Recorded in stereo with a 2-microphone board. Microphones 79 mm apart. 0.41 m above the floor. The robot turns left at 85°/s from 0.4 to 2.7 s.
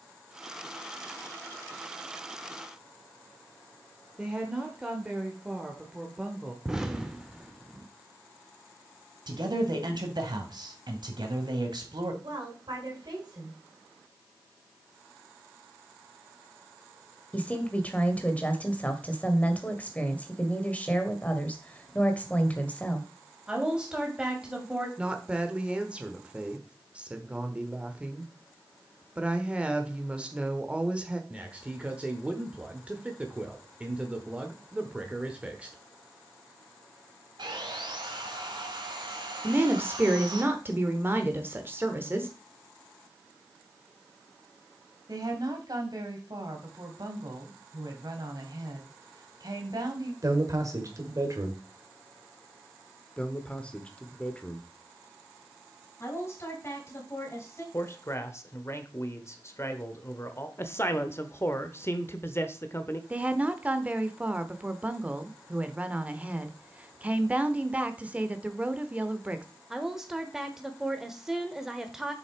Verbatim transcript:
They had not gone very far before Bungle put in. Together they entered the house, and together they explored. Well, by their faces. He seemed to be trying to adjust himself to some mental experience he could neither share with others nor explain to himself. I will start back to the fort. Not badly answered, Faith, said Gondy, laughing. But I have, you must know, always had... Next, he cuts a wooden plug to fit the quill. Into the plug, the pricker is fixed. The man of spirit is not to be reminded of such services. They had not gone very far before Bungle, who had run on ahead, came bounding down the passage to the bedroom. Down the passage to the bedroom. I will start back to the fort as soon. Hoarse grass and rank weeds straggled over all. A silence of horror seemed to possess the company. They had not gone very far before Bungle, who had run on ahead, came bounding back to say that the road of yellow bricks. I will start back to the fort as soon as I have talked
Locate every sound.
4.2 s a woman speaking: 10° right (ahead or behind), 1.3 m
6.7 s an explosion: 10° right (ahead or behind), 0.9 m
9.3 s a man speaking: 65° right (ahead or behind), 2 m
12.2 s a woman speaking: 65° right (ahead or behind), 4 m
17.3 s a woman speaking: 20° left (ahead or behind), 1.7 m
23.5 s a woman speaking: 10° right (ahead or behind), 2.5 m
25.0 s a woman speaking: 15° right (ahead or behind), 1.2 m
31.3 s a man speaking: 15° right (ahead or behind), 1.0 m
37.4 s sawing: 80° right, 1.9 m
39.4 s a woman speaking: 30° right (ahead or behind), 1.2 m
45.1 s a woman speaking: 55° right (ahead or behind), 2.5 m
50.2 s a man speaking: 45° right (ahead or behind), 1.7 m
53.2 s a man speaking: 15° left (ahead or behind), 1.1 m
56.0 s a woman speaking: 35° left (ahead or behind), 4 m
57.7 s a man speaking: 35° left (ahead or behind), 1.0 m
60.6 s a man speaking: 35° left (ahead or behind), 0.9 m
63.1 s a woman speaking: 15° right (ahead or behind), 0.8 m
69.7 s a woman speaking: 5° right (ahead or behind), 1.2 m